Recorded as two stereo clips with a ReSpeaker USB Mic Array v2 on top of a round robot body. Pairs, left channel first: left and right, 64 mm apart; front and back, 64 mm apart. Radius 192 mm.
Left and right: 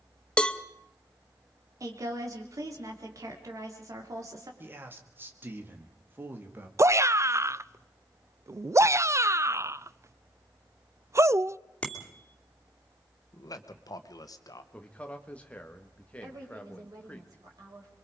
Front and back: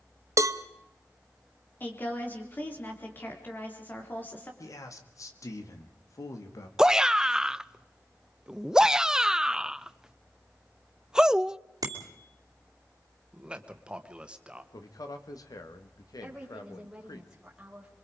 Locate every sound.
0.4 s a cowbell: 160° left, 0.9 m
1.8 s a woman speaking: 60° right, 3.5 m
4.6 s a man speaking: 35° right, 2 m
6.8 s a shout: 105° right, 0.6 m
11.8 s a bicycle bell: 165° left, 2.5 m
13.3 s a man speaking: 105° left, 1.4 m
14.7 s a man speaking: 20° left, 1.8 m
16.2 s a woman speaking: 100° right, 5 m